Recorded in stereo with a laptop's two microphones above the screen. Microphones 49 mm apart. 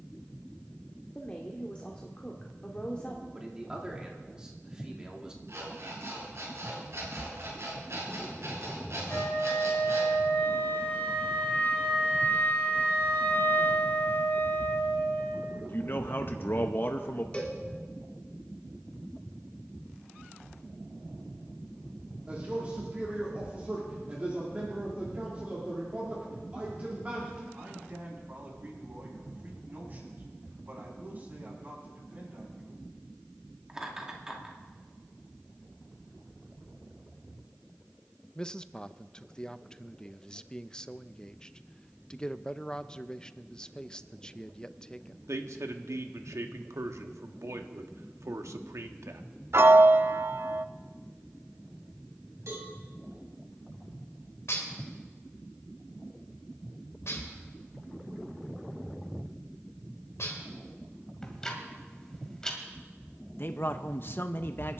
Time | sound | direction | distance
1.1 | a woman speaking | 25° left (ahead or behind) | 1.9 m
3.4 | a man speaking | 15° right (ahead or behind) | 2.5 m
5.5 | an alarm clock | 70° right (ahead or behind) | 6.5 m
9.1 | a flute | 45° left (ahead or behind) | 4 m
15.7 | a man speaking | 50° left (ahead or behind) | 0.8 m
17.3 | a cowbell | 25° left (ahead or behind) | 2 m
22.3 | a man speaking | 30° right (ahead or behind) | 2 m
27.5 | a man speaking | 35° right (ahead or behind) | 6.5 m
33.7 | laughter | 15° right (ahead or behind) | 2.0 m
38.4 | a man speaking | 20° left (ahead or behind) | 0.5 m
45.3 | a man speaking | 75° right (ahead or behind) | 1.3 m
49.5 | a piano | 55° right (ahead or behind) | 0.6 m
52.5 | a cowbell | 65° right (ahead or behind) | 4 m
54.5 | dishes clattering | 60° left (ahead or behind) | 2.5 m
61.2 | ticking | 10° left (ahead or behind) | 1.8 m
63.4 | a man speaking | 45° left (ahead or behind) | 0.5 m